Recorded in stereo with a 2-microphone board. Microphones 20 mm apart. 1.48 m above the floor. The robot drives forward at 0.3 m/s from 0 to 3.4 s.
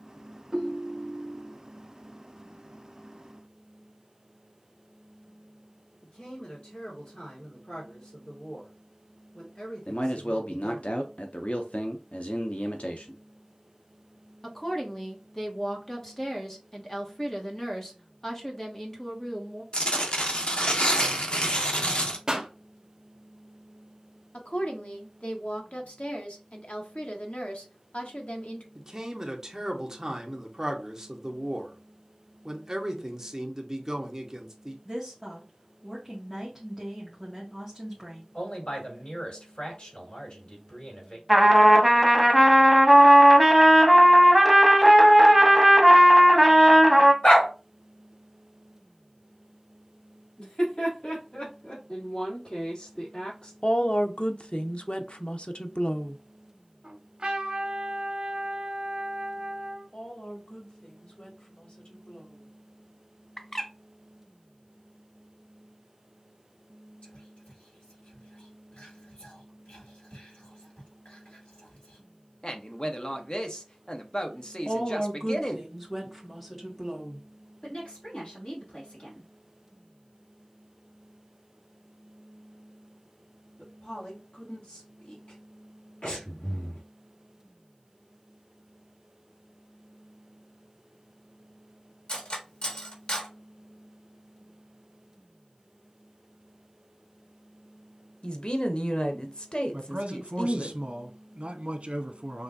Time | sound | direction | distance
0.5 | a ringtone | 30° right (ahead or behind) | 1.3 m
6.0 | a man speaking | 75° left (ahead or behind) | 1.5 m
9.9 | a man speaking | 80° left | 0.6 m
14.4 | a woman speaking | 20° left (ahead or behind) | 1.3 m
19.7 | tearing paper | 60° left (ahead or behind) | 0.8 m
22.3 | a pop | 25° right (ahead or behind) | 1.2 m
24.3 | a woman speaking | 85° left | 1.2 m
28.8 | a man speaking | 20° right (ahead or behind) | 1.2 m
34.9 | a woman speaking | 5° right (ahead or behind) | 1.3 m
38.3 | a man speaking | 85° left | 4 m
41.3 | a trumpet | centre (ahead or behind) | 0.9 m
47.2 | a dog barking | 75° left (ahead or behind) | 4 m
50.4 | laughter | 60° left (ahead or behind) | 3 m
51.9 | a woman speaking | 45° left (ahead or behind) | 3 m
53.6 | a woman speaking | 60° left (ahead or behind) | 0.6 m
56.8 | a trumpet | 40° right (ahead or behind) | 1.6 m
59.9 | a woman speaking | 65° left (ahead or behind) | 2.5 m
63.4 | a bird | 20° left (ahead or behind) | 0.5 m
67.0 | whispering | 85° left | 3.5 m
72.4 | a man speaking | 40° left (ahead or behind) | 0.8 m
74.7 | a woman speaking | 10° left (ahead or behind) | 1.8 m
77.6 | a woman speaking | 55° left (ahead or behind) | 2.5 m
83.6 | a woman speaking | 70° left (ahead or behind) | 2 m
86.0 | breathing | 75° left (ahead or behind) | 2.5 m
92.1 | cutlery clinking | 55° left (ahead or behind) | 1.4 m
98.2 | a woman speaking | 50° left (ahead or behind) | 0.8 m
99.7 | a man speaking | 65° right (ahead or behind) | 1.0 m